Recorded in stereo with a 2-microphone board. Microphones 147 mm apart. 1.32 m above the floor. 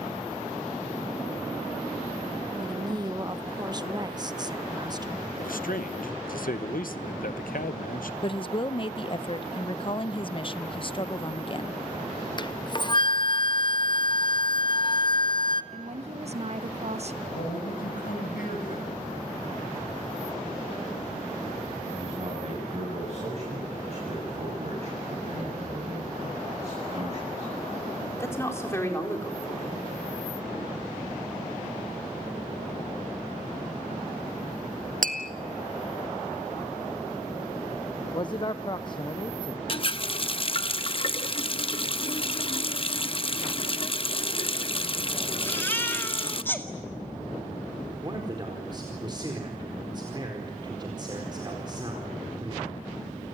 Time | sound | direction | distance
2.6 | a woman speaking | 30° right (ahead or behind) | 0.9 m
5.4 | a man speaking | 70° left (ahead or behind) | 1.0 m
8.2 | a woman speaking | 35° left (ahead or behind) | 0.7 m
12.4 | a flute | 30° left (ahead or behind) | 0.7 m
15.7 | a woman speaking | 45° right (ahead or behind) | 1.0 m
17.2 | a man speaking | 70° left (ahead or behind) | 8 m
21.9 | a man speaking | 45° right (ahead or behind) | 8.5 m
28.2 | a woman speaking | 20° left (ahead or behind) | 4.5 m
35.0 | tapping | 65° right (ahead or behind) | 1.0 m
38.1 | a man speaking | 30° left (ahead or behind) | 0.7 m
39.7 | a running tap | 40° left (ahead or behind) | 0.7 m
45.4 | a baby crying | 15° left (ahead or behind) | 1.9 m
48.0 | a man speaking | 30° right (ahead or behind) | 4.5 m